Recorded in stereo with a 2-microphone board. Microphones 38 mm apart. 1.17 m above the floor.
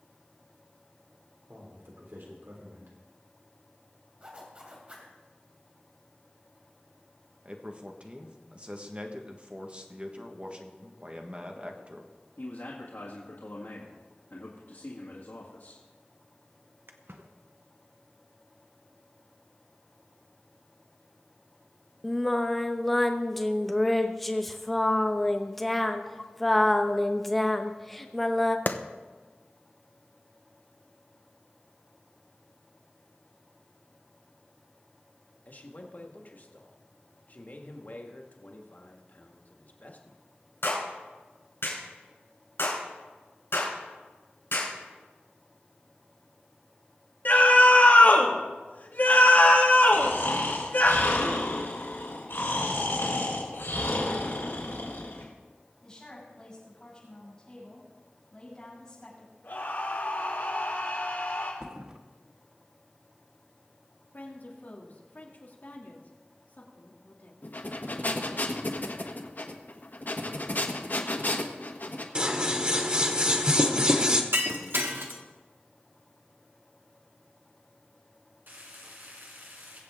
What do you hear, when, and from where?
1.5 s a man speaking: 75° right (ahead or behind), 4 m
4.2 s a zipper: 30° right (ahead or behind), 3 m
7.5 s a man speaking: 30° right (ahead or behind), 1.3 m
12.4 s a man speaking: 75° left (ahead or behind), 1.9 m
16.9 s a splash: 75° right (ahead or behind), 1.0 m
22.0 s singing: centre (ahead or behind), 0.8 m
28.7 s a clap: 55° left (ahead or behind), 0.7 m
35.5 s a man speaking: 50° left (ahead or behind), 1.6 m
40.6 s a clap: 85° left, 4.5 m
47.2 s a scream: 50° left (ahead or behind), 2.5 m
49.9 s snoring: 85° left, 4 m
55.8 s a woman speaking: 15° left (ahead or behind), 7 m
59.4 s a scream: 50° left (ahead or behind), 4.5 m
61.6 s a thud: 20° right (ahead or behind), 0.9 m
64.1 s a woman speaking: 45° left (ahead or behind), 2.5 m
67.4 s breathing: 55° left (ahead or behind), 1.2 m
72.2 s scissors: 25° right (ahead or behind), 1.0 m
74.3 s breaking glass: 75° right (ahead or behind), 1.5 m
78.5 s frying: 65° right (ahead or behind), 3.5 m